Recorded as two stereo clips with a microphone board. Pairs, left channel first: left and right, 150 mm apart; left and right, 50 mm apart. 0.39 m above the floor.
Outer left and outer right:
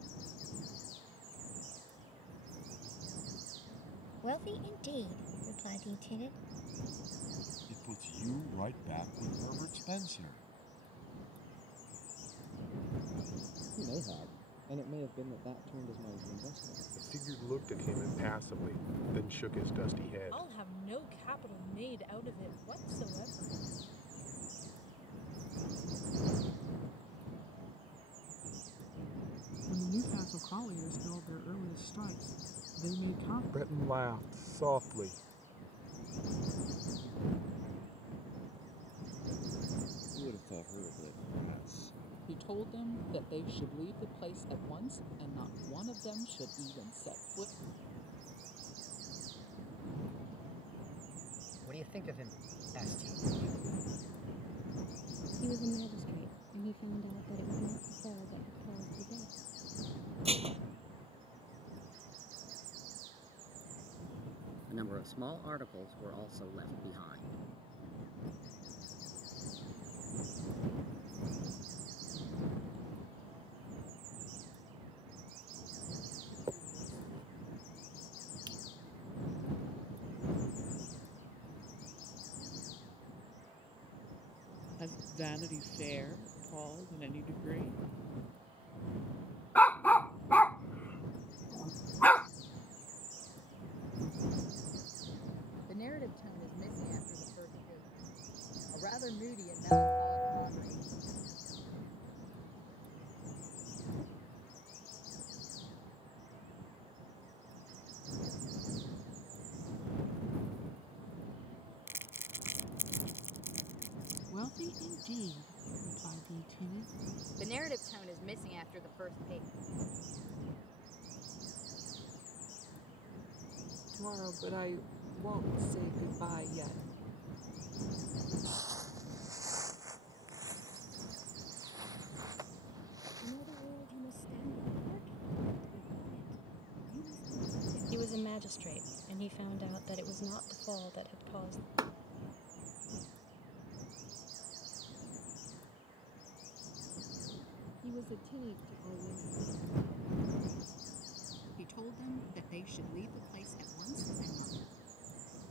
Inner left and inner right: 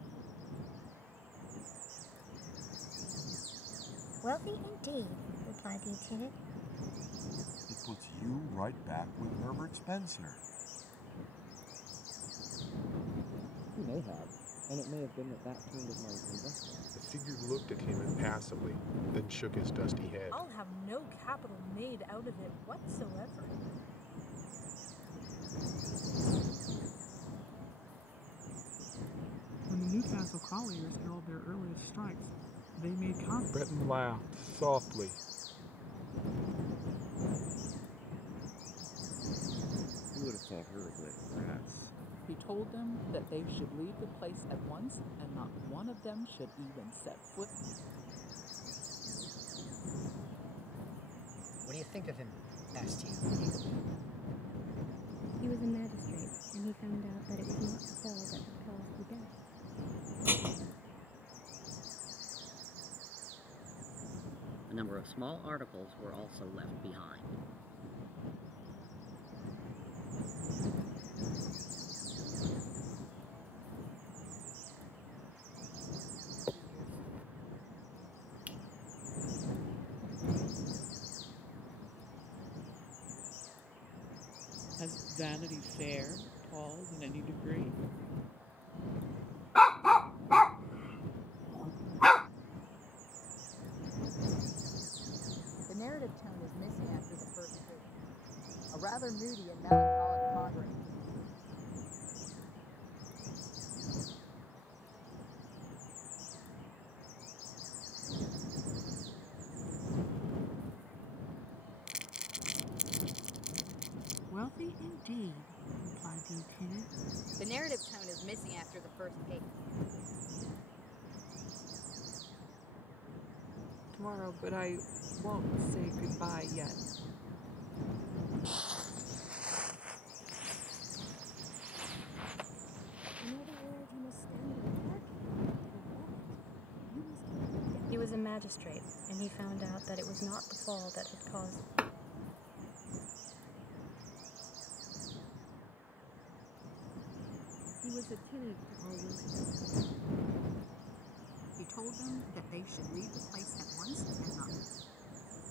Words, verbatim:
Wealthy indeed, replied the lieutenant. It puts you right back with Herbert Spencer. He may have, and it may have been at that point of my investment. The figure looked at him impassively, then shook his dusty head. I'll have no capital made out of it whatsoever. When the Newcastle colliers held their earliest strikes, they made confidence. Breton laughed softly. You would have thought her a great ass. He told them that they should leave the place at once, and not one of them should even set foot. What do you think of him, Bastien? He was a magistrate, and he found out that it was not the cell that could cause the death. A number of small articles were also left behind. Has Vanity Fair palled in any degree? The narrative tone is missing after the first group. A rather moody and melancholic progress. Wealthy indeed, replied the lieutenant. The narrative tone is missing after the first page. Tomorrow, but I won't say goodbye yet. Another world you must stand apart. He was a magistrate, and he found out that it was not the fall that had caused it. He was a tenant to all women. He told them that they should leave the place at once and not.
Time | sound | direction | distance
4.2 | a woman speaking | 60° left (ahead or behind) | ?
7.7 | a man speaking | 60° left (ahead or behind) | ?
13.8 | a man speaking | 40° right (ahead or behind) | ?
16.9 | a man speaking | 10° left (ahead or behind) | ?
20.3 | a woman speaking | 55° left (ahead or behind) | ?
29.7 | a woman speaking | 35° left (ahead or behind) | ?
33.5 | a man speaking | 20° right (ahead or behind) | ?
40.1 | a man speaking | 45° left (ahead or behind) | ?
42.3 | a woman speaking | 40° left (ahead or behind) | ?
51.7 | a man speaking | 10° right (ahead or behind) | ?
55.4 | a woman speaking | 35° left (ahead or behind) | ?
60.2 | dishes clattering | 40° right (ahead or behind) | ?
64.7 | a man speaking | 25° right (ahead or behind) | ?
76.5 | a finger snap | 30° right (ahead or behind) | ?
84.8 | a woman speaking | 10° left (ahead or behind) | ?
89.5 | a dog barking | 10° left (ahead or behind) | ?
95.7 | a woman speaking | 70° left (ahead or behind) | ?
99.7 | a bell | 15° left (ahead or behind) | ?
111.9 | crumpling | 15° right (ahead or behind) | ?
114.3 | a woman speaking | 40° left (ahead or behind) | ?
117.4 | a woman speaking | 5° right (ahead or behind) | ?
123.9 | a woman speaking | 35° right (ahead or behind) | ?
128.4 | footsteps | 20° right (ahead or behind) | ?
133.2 | a woman speaking | 55° left (ahead or behind) | ?
137.9 | a woman speaking | 50° left (ahead or behind) | ?
141.8 | chopping | 25° right (ahead or behind) | ?
147.8 | a woman speaking | 40° right (ahead or behind) | ?
151.6 | a woman speaking | 60° left (ahead or behind) | ?